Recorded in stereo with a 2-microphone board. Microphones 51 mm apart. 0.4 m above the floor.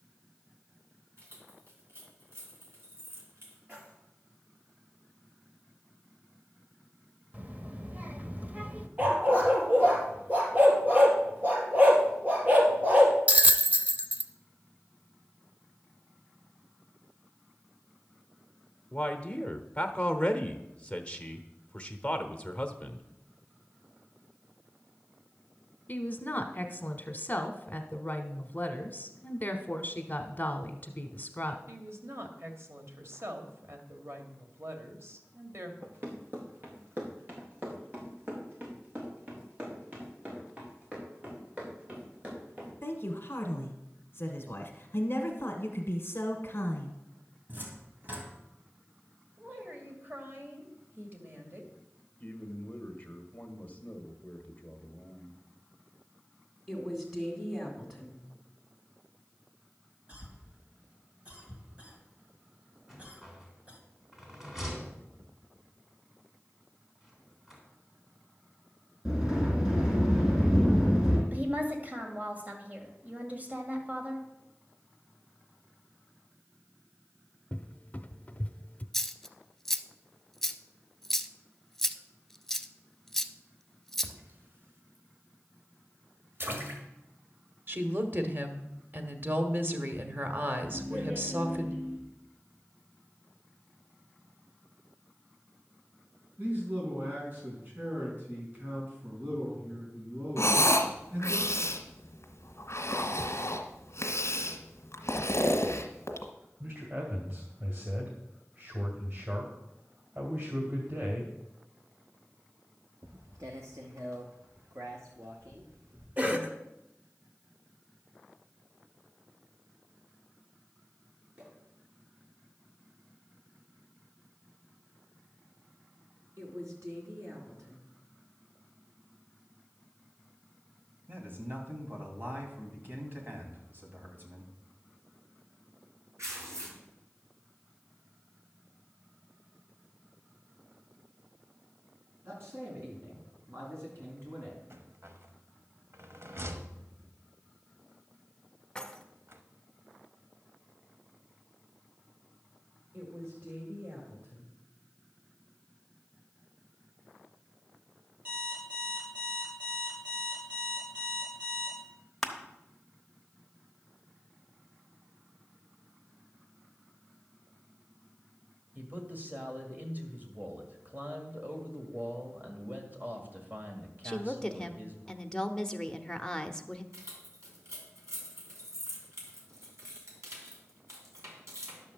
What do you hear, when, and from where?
1.2 s keys jangling: 50° right (ahead or behind), 3 m
3.7 s keys jangling: 35° right (ahead or behind), 6.5 m
7.3 s a child speaking: 30° right (ahead or behind), 1.0 m
9.0 s a dog barking: 30° right (ahead or behind), 2.5 m
13.3 s a bell: 35° right (ahead or behind), 0.8 m
18.9 s a man speaking: 20° left (ahead or behind), 1.0 m
25.9 s a woman speaking: 35° left (ahead or behind), 0.9 m
31.7 s a woman speaking: 60° right (ahead or behind), 1.4 m
35.8 s running footsteps: 50° right (ahead or behind), 2.5 m; by 42.7 s 30° right (ahead or behind), 7.5 m
42.8 s a man speaking: 45° left (ahead or behind), 1.3 m
47.5 s a cupboard door: 35° right (ahead or behind), 2 m
49.4 s a woman speaking: 45° right (ahead or behind), 2 m
52.2 s a man speaking: 25° left (ahead or behind), 1.6 m
56.7 s a woman speaking: 5° right (ahead or behind), 2.5 m
60.1 s a cough: 25° right (ahead or behind), 2.5 m
62.9 s a rattle: 10° right (ahead or behind), 3 m
69.0 s a sliding door: 15° right (ahead or behind), 4.5 m
71.3 s a woman speaking: 30° right (ahead or behind), 2 m
77.5 s a cupboard door: 30° left (ahead or behind), 0.6 m
78.9 s a dropped coin: 5° left (ahead or behind), 0.6 m
84.0 s a splash: 50° right (ahead or behind), 1.7 m
87.7 s a woman speaking: 45° right (ahead or behind), 1.2 m
90.7 s laughter: 40° right (ahead or behind), 6.5 m
96.4 s a man speaking: 40° right (ahead or behind), 4 m
100.4 s breathing: 65° left (ahead or behind), 1.2 m
106.6 s a man speaking: 45° right (ahead or behind), 2 m
113.0 s footsteps: 80° right, 1.8 m; by 116.1 s 70° right (ahead or behind), 4 m
116.2 s a cough: 35° right (ahead or behind), 1.3 m
121.4 s a pop: 35° right (ahead or behind), 6.5 m
126.4 s a woman speaking: 75° right (ahead or behind), 4 m
131.1 s a man speaking: 45° right (ahead or behind), 2.5 m
136.2 s tearing paper: 70° right (ahead or behind), 5 m
142.2 s a man speaking: 60° right (ahead or behind), 5 m
144.7 s a rattle: 55° right (ahead or behind), 0.8 m
148.8 s keys jangling: 15° left (ahead or behind), 0.9 m
152.9 s a woman speaking: 55° right (ahead or behind), 2 m
158.2 s an alarm clock: 40° right (ahead or behind), 5.5 m
162.2 s crushing: 5° left (ahead or behind), 1.1 m
168.8 s a man speaking: 35° right (ahead or behind), 1.9 m
174.0 s a woman speaking: 10° left (ahead or behind), 0.8 m
176.9 s keys jangling: 75° right (ahead or behind), 3 m